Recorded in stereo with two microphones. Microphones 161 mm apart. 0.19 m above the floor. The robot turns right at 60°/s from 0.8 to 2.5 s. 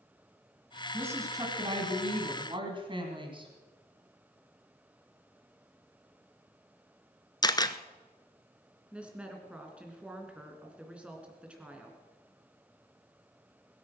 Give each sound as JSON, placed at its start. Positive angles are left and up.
{"t": 0.9, "sound": "a woman speaking", "azimuth_deg": -160, "distance_m": 1.8}
{"t": 7.4, "sound": "a camera shutter", "side_deg": 25, "distance_m": 0.7}
{"t": 8.9, "sound": "a woman speaking", "side_deg": -5, "distance_m": 2.5}